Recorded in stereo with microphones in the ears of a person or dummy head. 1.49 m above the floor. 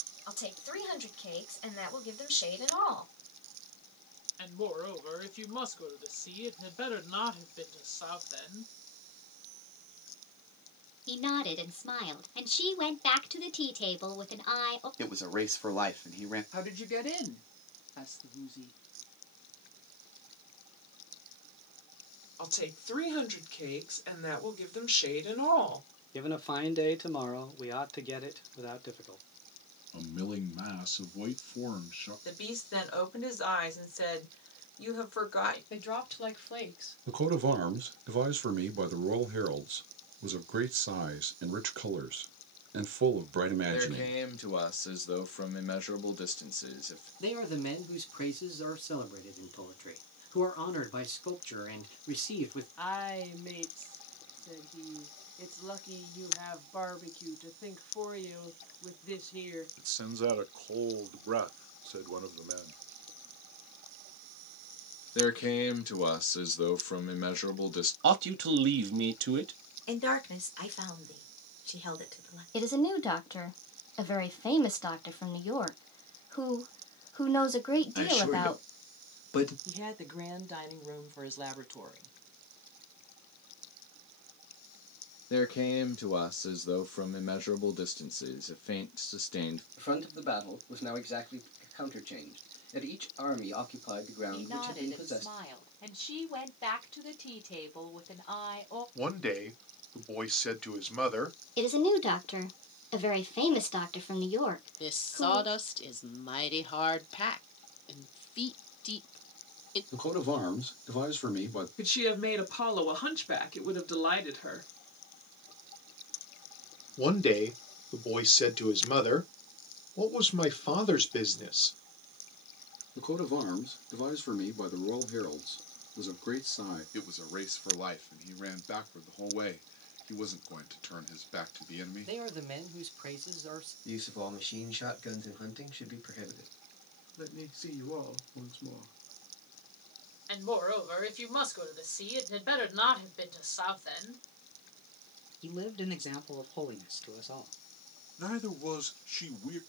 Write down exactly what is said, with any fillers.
I'll take three hundred cakes, and that will give them shade and all. And moreover, if you must go to the sea, it had better not have been to Southend. He nodded and smiled, and she went back to the tea table with an eye open. It was a race for life, and he ran. How did you get in? Asked the Woozy. I'll take three hundred cakes, and that will give them shade and all. Given a fine day tomorrow, we ought to get it without difficulty. A milling mass of white forms shook. The beast then opened his eyes and said, "You have forgot." They dropped like flakes. The coat of arms, devised for me by the royal heralds, was of great size and rich colors, and full of bright imagining. There came to us as though from immeasurable distances. If they are the men whose praises are celebrated in poetry, who are honored by sculpture and received with... "Aye, mates," said he, "it's lucky you have barbecue to think for you with this here." "It sends out a cold breath," said one of the men. There came to us as though from immeasurable distance. "Ought you to leave me to it?" "In darkness I found thee." She held it to the light. "It is a new doctor, a very famous doctor from New York, who, who knows a great deal about..." You. But he had the grand dining room for his laboratory. There came to us, as though from immeasurable distances, a faint, sustained... The front of the battle was now exactly counterchanged, and each army occupied the ground he which had been possessed. He nodded and smiled, and she went back to the tea table with an eye open. One day, the boy said to his mother, "It is a new doctor, a very famous doctor from New York. This who... sawdust is mighty hard packed, and feet deep. It... The coat of arms, devised for me by..." Could she have made Apollo a hunchback, it would have delighted her. One day, the boy said to his mother, "What was my father's business?" The coat of arms, devised for me by the royal heralds, was of great size. It was a race for life, and he ran backward the whole way. He wasn't going to turn his back to the enemy. They are the men whose praises are... The use of all machine shotguns in hunting should be prohibited. Let me see you all once more. And moreover, if you must go to the sea, it had better not have been to Southend. He lived an example of holiness to us all. Neither was she weird.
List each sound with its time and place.
0.3 s a woman speaking: 75° left (ahead or behind), 2 m
4.4 s a woman speaking: 80° left, 1.1 m
11.1 s a woman speaking: 35° left (ahead or behind), 1.0 m
15.0 s a man speaking: 10° left (ahead or behind), 0.9 m
16.5 s a woman speaking: 60° left (ahead or behind), 0.9 m
22.4 s a woman speaking: 70° left (ahead or behind), 1.9 m
26.1 s a man speaking: 30° left (ahead or behind), 0.7 m
29.9 s a man speaking: 85° left, 1.8 m
32.2 s a woman speaking: 65° left (ahead or behind), 1.4 m
35.7 s a woman speaking: 70° left (ahead or behind), 2 m
37.1 s a man speaking: 65° right (ahead or behind), 0.7 m
43.7 s a man speaking: 60° left (ahead or behind), 0.8 m
47.2 s a man speaking: 30° left (ahead or behind), 1.4 m
52.8 s a woman speaking: 10° left (ahead or behind), 0.9 m
59.8 s a man speaking: 75° right (ahead or behind), 0.5 m
65.2 s a man speaking: 70° left (ahead or behind), 1.1 m
68.0 s a man speaking: 65° right (ahead or behind), 0.5 m
69.9 s a woman speaking: 75° left (ahead or behind), 1.8 m
72.5 s a woman speaking: 15° left (ahead or behind), 0.9 m
78.0 s a man speaking: 75° left (ahead or behind), 1.2 m
79.7 s a woman speaking: 15° left (ahead or behind), 1.4 m
85.3 s a man speaking: 65° left (ahead or behind), 0.5 m
89.8 s a man speaking: 35° left (ahead or behind), 1.2 m
94.3 s a woman speaking: 40° left (ahead or behind), 1.3 m
99.0 s a man speaking: centre (ahead or behind), 0.7 m
101.6 s a woman speaking: 40° left (ahead or behind), 1.2 m
104.8 s a woman speaking: 35° left (ahead or behind), 0.6 m
109.9 s a man speaking: 65° left (ahead or behind), 1.8 m
111.8 s a woman speaking: 80° left, 2 m
117.0 s a man speaking: 35° left (ahead or behind), 1.0 m
123.0 s a man speaking: 70° left (ahead or behind), 1.4 m
126.9 s a man speaking: 60° left (ahead or behind), 1.0 m
132.1 s a man speaking: 35° right (ahead or behind), 0.7 m
133.8 s a man speaking: 75° left (ahead or behind), 2 m
137.2 s a man speaking: 75° left (ahead or behind), 1.4 m
140.3 s a woman speaking: 65° left (ahead or behind), 1.5 m
145.4 s a man speaking: 35° left (ahead or behind), 1.1 m
148.2 s a man speaking: 75° left (ahead or behind), 1.1 m